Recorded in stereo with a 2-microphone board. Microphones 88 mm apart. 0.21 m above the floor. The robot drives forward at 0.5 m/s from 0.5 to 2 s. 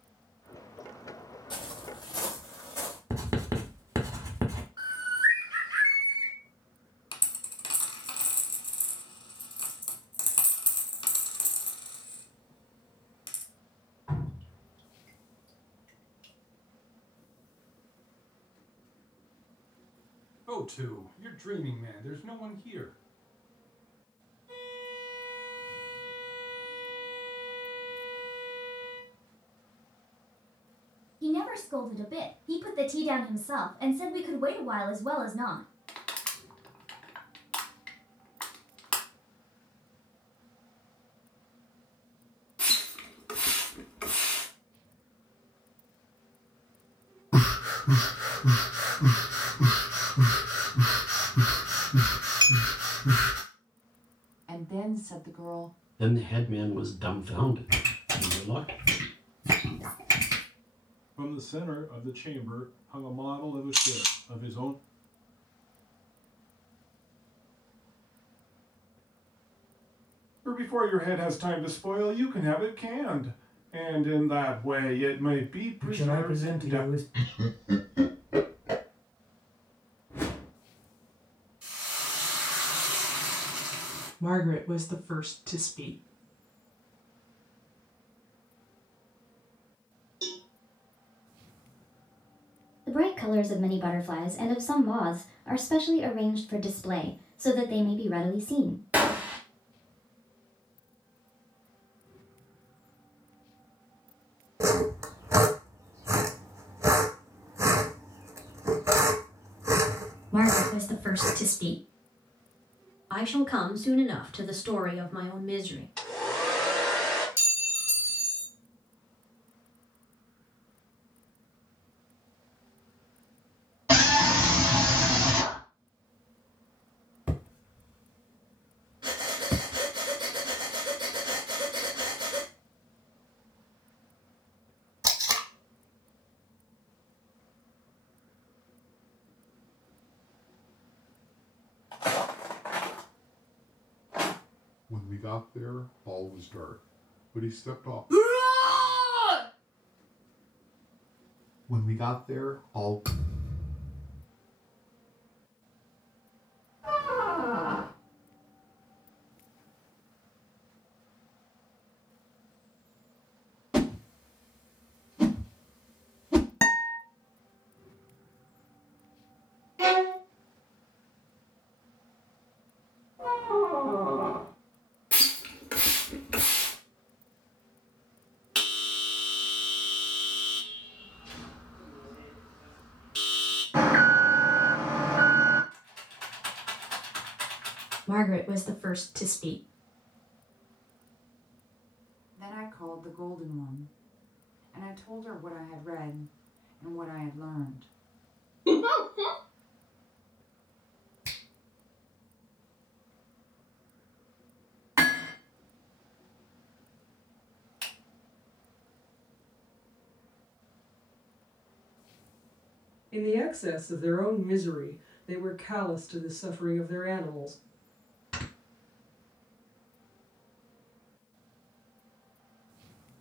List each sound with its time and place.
1.5 s footsteps: 65° left (ahead or behind), 0.6 m; by 3.0 s 30° left (ahead or behind), 1.1 m
3.1 s writing: 35° right (ahead or behind), 0.6 m
4.8 s a bird: 50° right (ahead or behind), 1.0 m
7.1 s a dropped coin: 70° left (ahead or behind), 0.5 m
14.1 s dripping: 15° right (ahead or behind), 2 m
20.5 s a man speaking: 5° right (ahead or behind), 1.5 m
24.5 s a violin: 55° right (ahead or behind), 1.1 m
31.2 s a woman speaking: 45° right (ahead or behind), 1.5 m
35.9 s crushing: 10° left (ahead or behind), 0.6 m
42.6 s a splash: 15° left (ahead or behind), 0.6 m
47.3 s breathing: 25° left (ahead or behind), 1.9 m
52.4 s a clink: 55° right (ahead or behind), 1.0 m
54.5 s a woman speaking: 25° right (ahead or behind), 1.3 m
56.0 s a man speaking: centre (ahead or behind), 1.5 m
57.7 s a pop: 35° right (ahead or behind), 1.9 m
61.2 s a man speaking: 30° right (ahead or behind), 1.1 m
63.7 s a camera shutter: centre (ahead or behind), 0.7 m
70.5 s a man speaking: 15° right (ahead or behind), 1.5 m
75.8 s a man speaking: 20° right (ahead or behind), 1.0 m
77.1 s laughter: 25° right (ahead or behind), 1.4 m
80.1 s a whoosh: 30° left (ahead or behind), 0.6 m
81.6 s frying: 10° right (ahead or behind), 2 m
84.2 s a woman speaking: 20° left (ahead or behind), 1.7 m
90.2 s a cowbell: 40° right (ahead or behind), 1.1 m
92.9 s a woman speaking: 15° left (ahead or behind), 1.1 m
98.9 s a gunshot: 15° right (ahead or behind), 0.7 m
104.6 s sawing: 35° right (ahead or behind), 0.5 m
110.3 s a woman speaking: 20° right (ahead or behind), 1.5 m
113.1 s a woman speaking: 5° right (ahead or behind), 1.8 m
116.0 s a hair dryer: 10° left (ahead or behind), 1.5 m
117.4 s a clink: 25° right (ahead or behind), 0.9 m
123.9 s a scream: 25° right (ahead or behind), 1.2 m
127.3 s hammering: 15° right (ahead or behind), 1.0 m
129.0 s breathing: 60° right (ahead or behind), 0.6 m
135.0 s tape being pulled: 40° right (ahead or behind), 0.5 m
141.9 s footsteps: 50° left (ahead or behind), 0.7 m; by 144.4 s 10° right (ahead or behind), 1.4 m
144.9 s a man speaking: 25° left (ahead or behind), 1.5 m
148.1 s a shout: 15° right (ahead or behind), 1.5 m
151.7 s a man speaking: 15° left (ahead or behind), 1.3 m
153.1 s a thud: 20° right (ahead or behind), 1.0 m
156.8 s a squeak: 5° right (ahead or behind), 1.7 m
163.7 s a whoosh: 10° right (ahead or behind), 0.8 m
166.6 s a guitar: 30° left (ahead or behind), 0.5 m
169.8 s a violin: 35° right (ahead or behind), 0.7 m
173.2 s a squeak: 25° right (ahead or behind), 0.8 m
175.1 s a splash: 15° left (ahead or behind), 0.9 m
178.6 s a bell: 10° left (ahead or behind), 1.1 m
183.7 s an alarm: 25° right (ahead or behind), 1.4 m
185.7 s a rattle: 5° left (ahead or behind), 1.3 m
188.1 s a woman speaking: 10° right (ahead or behind), 1.8 m
192.3 s a woman speaking: 20° right (ahead or behind), 1.7 m
198.7 s a giggle: 30° right (ahead or behind), 1.2 m
201.2 s a finger snap: 30° right (ahead or behind), 1.1 m
205.0 s hammering: 30° right (ahead or behind), 1.0 m
207.8 s a finger snap: 10° left (ahead or behind), 2.0 m
213.1 s a woman speaking: centre (ahead or behind), 1.8 m
218.3 s snoring: 5° left (ahead or behind), 1.7 m